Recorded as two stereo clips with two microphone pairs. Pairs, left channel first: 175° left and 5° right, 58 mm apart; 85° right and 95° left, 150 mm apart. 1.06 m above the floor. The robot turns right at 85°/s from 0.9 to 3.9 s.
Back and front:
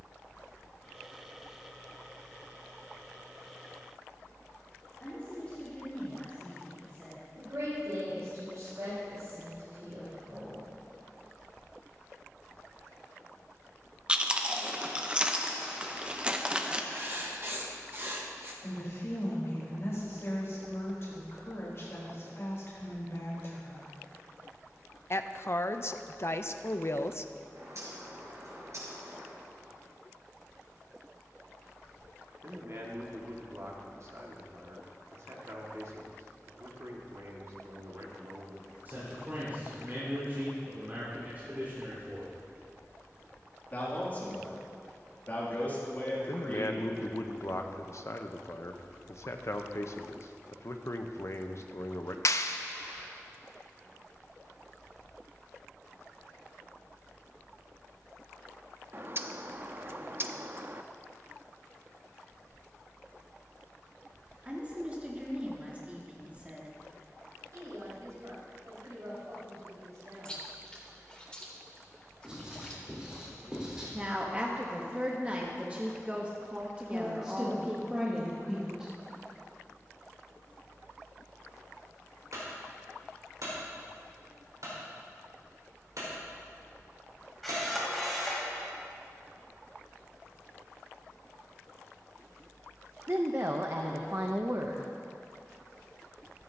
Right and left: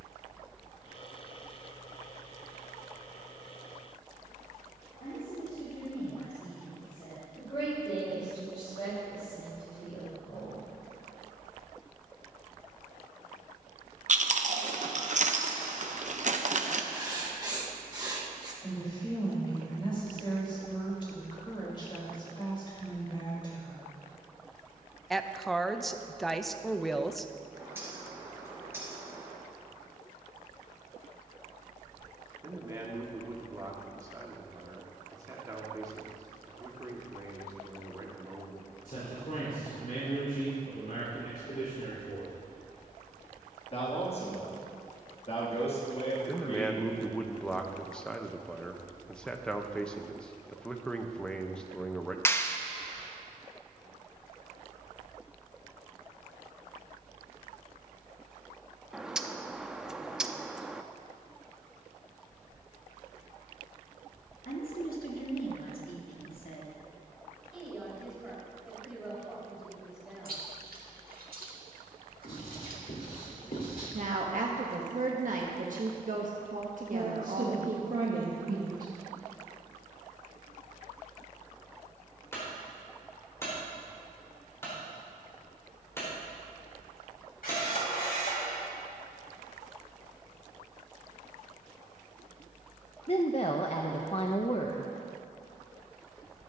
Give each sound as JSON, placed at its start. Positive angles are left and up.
{"t": 5.0, "sound": "a woman speaking", "azimuth_deg": -120, "distance_m": 3.0}
{"t": 7.4, "sound": "a woman speaking", "azimuth_deg": -35, "distance_m": 4.5}
{"t": 14.1, "sound": "chewing", "azimuth_deg": 65, "distance_m": 0.8}
{"t": 16.9, "sound": "writing", "azimuth_deg": 30, "distance_m": 1.4}
{"t": 18.6, "sound": "a woman speaking", "azimuth_deg": -145, "distance_m": 4.0}
{"t": 25.1, "sound": "a woman speaking", "azimuth_deg": -170, "distance_m": 0.5}
{"t": 27.5, "sound": "a bird", "azimuth_deg": 20, "distance_m": 3.5}
{"t": 32.4, "sound": "a man speaking", "azimuth_deg": 25, "distance_m": 1.8}
{"t": 38.9, "sound": "a man speaking", "azimuth_deg": -60, "distance_m": 4.0}
{"t": 43.7, "sound": "a man speaking", "azimuth_deg": -130, "distance_m": 2.5}
{"t": 46.3, "sound": "a man speaking", "azimuth_deg": -170, "distance_m": 0.8}
{"t": 52.2, "sound": "a clap", "azimuth_deg": -160, "distance_m": 0.6}
{"t": 58.9, "sound": "a bird", "azimuth_deg": 5, "distance_m": 0.5}
{"t": 64.5, "sound": "a woman speaking", "azimuth_deg": -70, "distance_m": 2.5}
{"t": 67.5, "sound": "a woman speaking", "azimuth_deg": 10, "distance_m": 5.0}
{"t": 70.2, "sound": "chewing", "azimuth_deg": 100, "distance_m": 1.9}
{"t": 72.2, "sound": "writing", "azimuth_deg": -80, "distance_m": 4.0}
{"t": 73.9, "sound": "a woman speaking", "azimuth_deg": 60, "distance_m": 1.1}
{"t": 76.9, "sound": "a woman speaking", "azimuth_deg": 75, "distance_m": 1.6}
{"t": 82.3, "sound": "a clunk", "azimuth_deg": -15, "distance_m": 4.5}
{"t": 87.4, "sound": "a camera shutter", "azimuth_deg": -95, "distance_m": 3.5}
{"t": 93.1, "sound": "a woman speaking", "azimuth_deg": -45, "distance_m": 0.7}